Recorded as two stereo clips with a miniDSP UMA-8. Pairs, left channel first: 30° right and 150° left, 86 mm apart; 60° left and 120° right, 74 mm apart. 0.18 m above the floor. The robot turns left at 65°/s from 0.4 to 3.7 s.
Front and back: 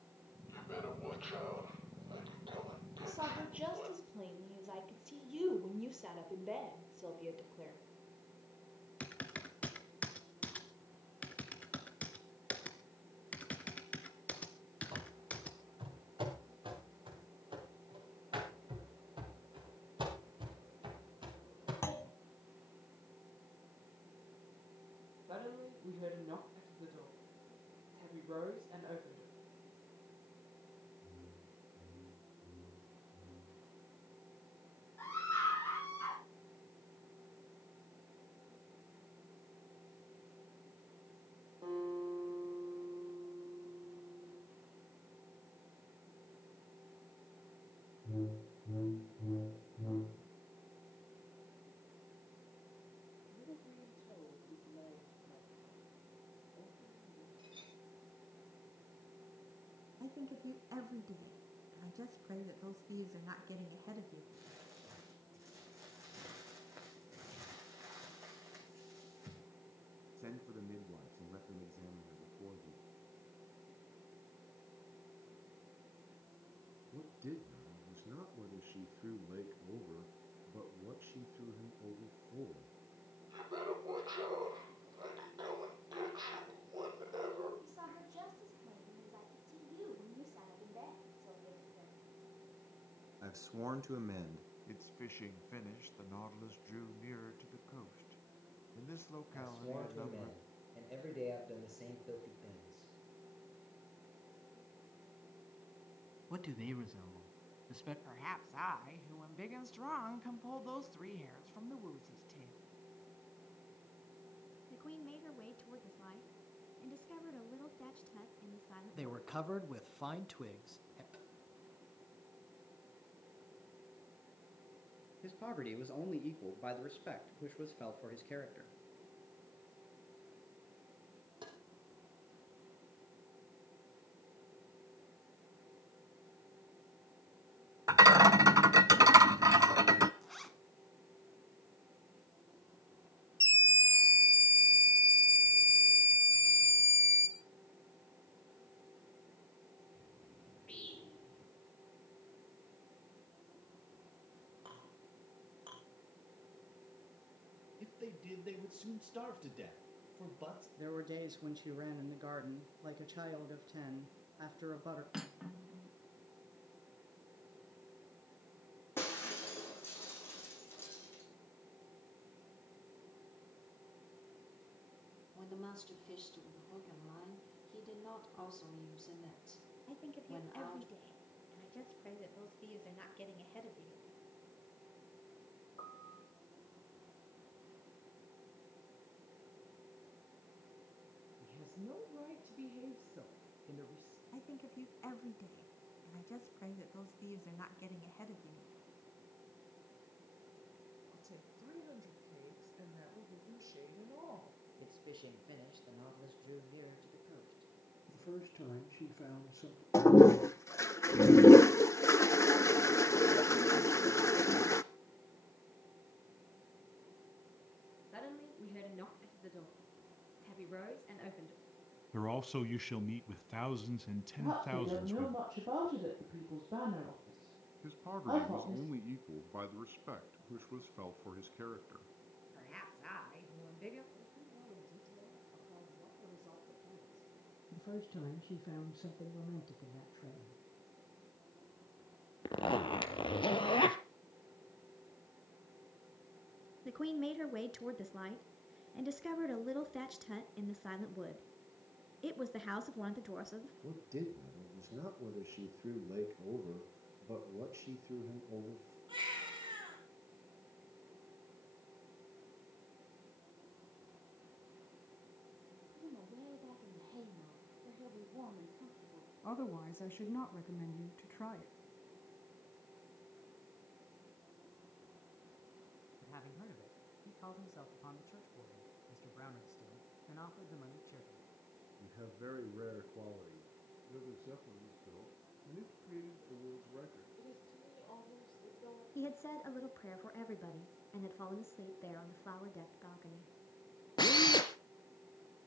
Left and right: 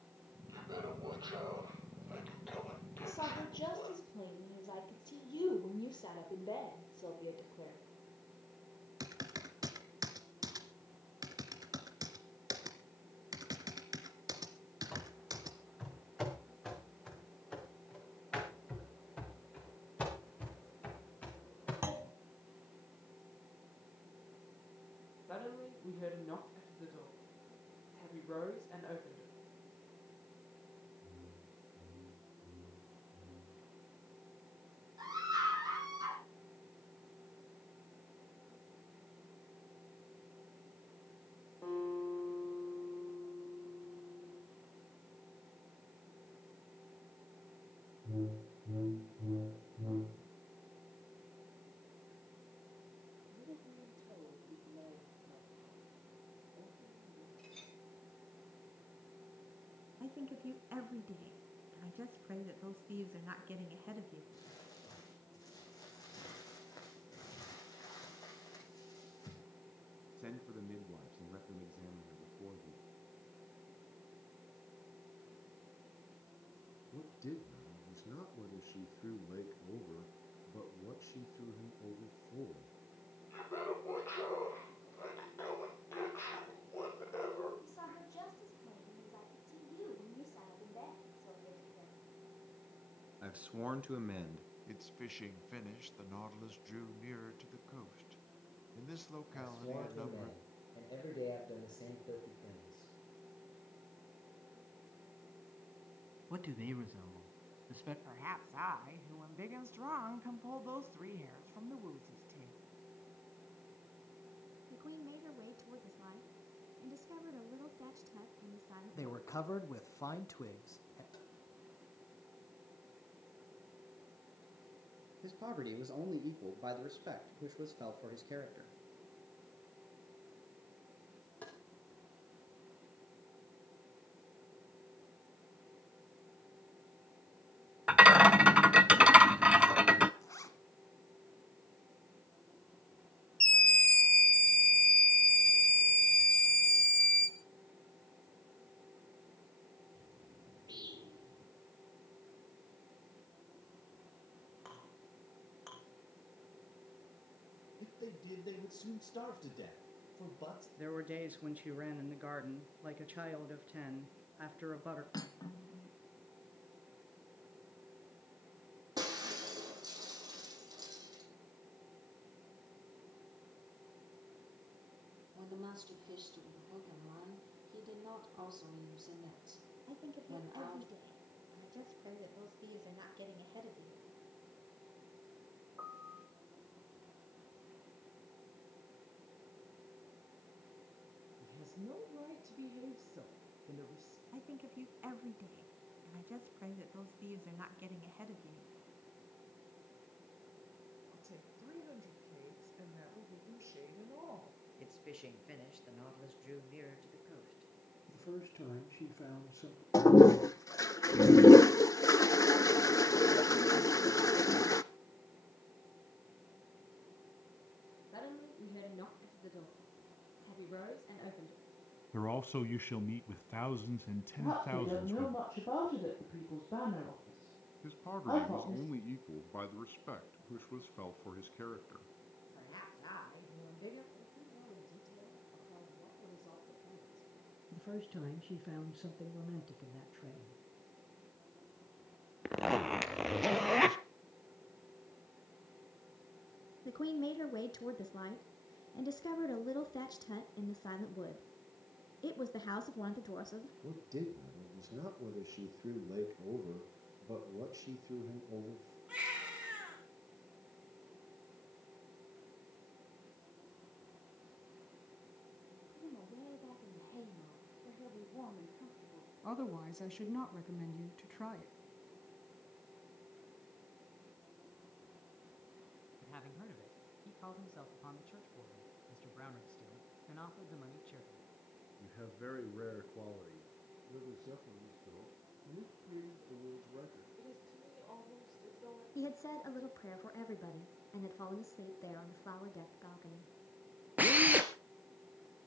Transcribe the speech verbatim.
I saw her just as plain as I could see you when you sat up in bed, Sylvia declared. Suddenly, we heard a knock at the door. Tabby rose and opened it. I think of you every day, and I just pray that those thieves are not getting ahead of you. Send for the midwives and let them examine her before you. What did matter was not whether she threw Lake over, but what she threw him over for. You better watch out. I can come and get you whenever. I saw her just as plain as I could see you when you sat up in bed, Sylvia declared. I've sworn to amend. Its fishing finished, the Nautilus drew nearer to the coast. In this locality, a number... Men, and every day I've done the same filthy things. What do they resemble? The spec... Perhaps I, who am big and strong, can pull those three hairs from the Woods' tail. The Queen made her way toward the slide and discovered a little thatched hut in the sun. They were covered with fine twigs. His poverty was only equaled by the respect which was felt for his character. If they did, they would soon starve to death. For butts... There were days when she ran in the garden, like a child of ten, after a butter... When the master kissed you with a hook and line, he did not also use a net. I think of you every day. I just pray that those thieves are not getting ahead of you. No right to behave so in a res- I think of you every day, and I just pray that those thieves are not getting ahead of you. I'll take three hundred cakes, and that will give you shade and all. Its fishing finished, the Nautilus drew nearer to the coast. The first time she found something. Suddenly, we heard a knock at the door. Tabby rose and opened it. There also you shall meet with thousands and ten Perhaps thousands. You don't know much about it at the People's Banner office. His poverty was only equaled by the respect which was felt for his character. Perhaps I, who am bigger, if we know in detail about what the results of it. The first time she found something romantic in that train. The Queen made her way toward the slide and discovered a little thatched hut in the silent wood. It was the house of one of the dwarfs. What did matter was not whether she threw Lake over, but what she threw him over. Put him away back in the haymow, where he'll be warm and comfortable. Otherwise, I should not recommend you to try it. But having heard of it, he called himself upon the church warden, Mister Brownrigg still, and offered the money cheerfully. You have very rare quality. Rather definitely so, and it created a world's record. It is to me almost as though he had said a little prayer for everybody, and had fallen asleep there on the flower-decked balcony.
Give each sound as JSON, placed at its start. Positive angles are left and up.
{"t": 0.5, "sound": "laughter", "azimuth_deg": -75, "distance_m": 4.5}
{"t": 3.0, "sound": "a woman speaking", "azimuth_deg": 115, "distance_m": 5.0}
{"t": 9.0, "sound": "typing on a keyboard", "azimuth_deg": -100, "distance_m": 1.8}
{"t": 14.9, "sound": "running footsteps", "azimuth_deg": 150, "distance_m": 5.5}
{"t": 21.8, "sound": "a clunk", "azimuth_deg": -75, "distance_m": 1.3}
{"t": 25.3, "sound": "a woman speaking", "azimuth_deg": 135, "distance_m": 8.0}
{"t": 31.0, "sound": "a whoosh", "azimuth_deg": -135, "distance_m": 2.5}
{"t": 35.0, "sound": "a scream", "azimuth_deg": -95, "distance_m": 6.5}
{"t": 41.6, "sound": "a guitar", "azimuth_deg": 125, "distance_m": 7.5}
{"t": 48.0, "sound": "a whoosh", "azimuth_deg": -85, "distance_m": 1.2}
{"t": 53.3, "sound": "a woman speaking", "azimuth_deg": -85, "distance_m": 8.5}
{"t": 57.4, "sound": "a clink", "azimuth_deg": 140, "distance_m": 4.0}
{"t": 60.0, "sound": "a woman speaking", "azimuth_deg": -175, "distance_m": 2.5}
{"t": 64.3, "sound": "crumpling", "azimuth_deg": 95, "distance_m": 5.5}
{"t": 70.2, "sound": "a man speaking", "azimuth_deg": 180, "distance_m": 1.4}
{"t": 76.9, "sound": "a man speaking", "azimuth_deg": 95, "distance_m": 2.5}
{"t": 83.3, "sound": "laughter", "azimuth_deg": 115, "distance_m": 7.0}
{"t": 87.6, "sound": "a woman speaking", "azimuth_deg": 105, "distance_m": 8.5}
{"t": 93.2, "sound": "a man speaking", "azimuth_deg": 175, "distance_m": 1.5}
{"t": 94.7, "sound": "a man speaking", "azimuth_deg": -35, "distance_m": 1.2}
{"t": 99.3, "sound": "a man speaking", "azimuth_deg": 65, "distance_m": 5.0}
{"t": 106.3, "sound": "a man speaking", "azimuth_deg": -140, "distance_m": 1.5}
{"t": 108.0, "sound": "a woman speaking", "azimuth_deg": -115, "distance_m": 1.1}
{"t": 114.7, "sound": "a woman speaking", "azimuth_deg": -100, "distance_m": 1.6}
{"t": 119.0, "sound": "a man speaking", "azimuth_deg": 65, "distance_m": 1.3}
{"t": 121.1, "sound": "tapping", "azimuth_deg": 75, "distance_m": 3.5}
{"t": 125.2, "sound": "a man speaking", "azimuth_deg": -100, "distance_m": 3.0}
{"t": 131.4, "sound": "tapping", "azimuth_deg": 130, "distance_m": 4.0}
{"t": 137.9, "sound": "a rattle", "azimuth_deg": 170, "distance_m": 0.6}
{"t": 140.2, "sound": "a zipper", "azimuth_deg": 55, "distance_m": 1.3}
{"t": 143.4, "sound": "a scream", "azimuth_deg": 125, "distance_m": 1.1}
{"t": 149.9, "sound": "a bird", "azimuth_deg": -105, "distance_m": 2.5}
{"t": 154.7, "sound": "a clink", "azimuth_deg": 145, "distance_m": 6.5}
{"t": 157.8, "sound": "a man speaking", "azimuth_deg": 75, "distance_m": 5.0}
{"t": 160.8, "sound": "a man speaking", "azimuth_deg": 175, "distance_m": 2.0}
{"t": 165.1, "sound": "cutlery clinking", "azimuth_deg": 70, "distance_m": 1.2}
{"t": 169.0, "sound": "breaking glass", "azimuth_deg": -90, "distance_m": 5.0}
{"t": 175.3, "sound": "a woman speaking", "azimuth_deg": -105, "distance_m": 6.0}
{"t": 179.9, "sound": "a woman speaking", "azimuth_deg": -100, "distance_m": 5.0}
{"t": 185.8, "sound": "a piano", "azimuth_deg": -50, "distance_m": 2.0}
{"t": 191.4, "sound": "a woman speaking", "azimuth_deg": -145, "distance_m": 2.5}
{"t": 194.3, "sound": "a woman speaking", "azimuth_deg": -70, "distance_m": 1.4}
{"t": 201.1, "sound": "a woman speaking", "azimuth_deg": -165, "distance_m": 4.0}
{"t": 204.8, "sound": "a man speaking", "azimuth_deg": 160, "distance_m": 4.0}
{"t": 208.1, "sound": "a man speaking", "azimuth_deg": 15, "distance_m": 4.0}
{"t": 209.9, "sound": "a toilet flushing", "azimuth_deg": 20, "distance_m": 0.5}
{"t": 218.1, "sound": "a woman speaking", "azimuth_deg": 50, "distance_m": 3.5}
{"t": 222.1, "sound": "a man speaking", "azimuth_deg": 55, "distance_m": 1.1}
{"t": 224.4, "sound": "a woman speaking", "azimuth_deg": 110, "distance_m": 7.0}
{"t": 227.8, "sound": "a man speaking", "azimuth_deg": 105, "distance_m": 1.3}
{"t": 232.5, "sound": "a woman speaking", "azimuth_deg": 50, "distance_m": 4.0}
{"t": 234.1, "sound": "a man speaking", "azimuth_deg": 100, "distance_m": 7.5}
{"t": 237.7, "sound": "a man speaking", "azimuth_deg": -35, "distance_m": 2.0}
{"t": 242.4, "sound": "a zipper", "azimuth_deg": -30, "distance_m": 1.0}
{"t": 246.8, "sound": "a woman speaking", "azimuth_deg": 65, "distance_m": 2.0}
{"t": 253.8, "sound": "a man speaking", "azimuth_deg": -155, "distance_m": 4.0}
{"t": 259.1, "sound": "a baby crying", "azimuth_deg": 165, "distance_m": 5.0}
{"t": 265.7, "sound": "a woman speaking", "azimuth_deg": 115, "distance_m": 5.5}
{"t": 269.4, "sound": "a woman speaking", "azimuth_deg": -20, "distance_m": 1.4}
{"t": 276.2, "sound": "a man speaking", "azimuth_deg": -5, "distance_m": 1.9}
{"t": 282.0, "sound": "a man speaking", "azimuth_deg": 130, "distance_m": 2.5}
{"t": 284.1, "sound": "a man speaking", "azimuth_deg": -135, "distance_m": 2.5}
{"t": 287.4, "sound": "a woman speaking", "azimuth_deg": -35, "distance_m": 7.0}
{"t": 289.1, "sound": "a woman speaking", "azimuth_deg": 25, "distance_m": 2.0}
{"t": 294.2, "sound": "a drill", "azimuth_deg": -55, "distance_m": 1.7}